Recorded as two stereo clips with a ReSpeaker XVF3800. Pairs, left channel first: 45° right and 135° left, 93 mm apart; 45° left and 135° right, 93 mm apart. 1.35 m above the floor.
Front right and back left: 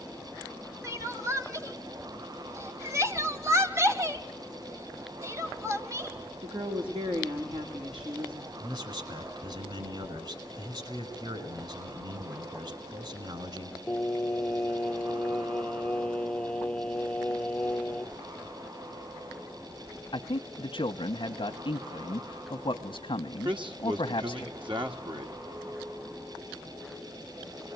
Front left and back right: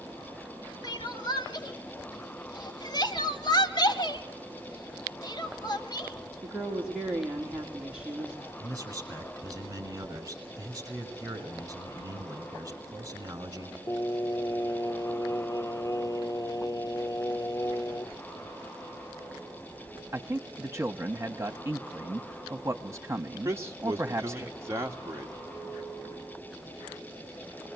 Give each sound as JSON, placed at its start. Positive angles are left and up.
{"t": 0.8, "sound": "crying", "azimuth_deg": 80, "distance_m": 2.0}
{"t": 6.4, "sound": "a woman speaking", "azimuth_deg": 145, "distance_m": 3.5}
{"t": 8.6, "sound": "a man speaking", "azimuth_deg": 170, "distance_m": 6.5}
{"t": 13.9, "sound": "singing", "azimuth_deg": 30, "distance_m": 0.6}
{"t": 20.1, "sound": "a man speaking", "azimuth_deg": -75, "distance_m": 1.0}
{"t": 23.4, "sound": "a man speaking", "azimuth_deg": 165, "distance_m": 2.0}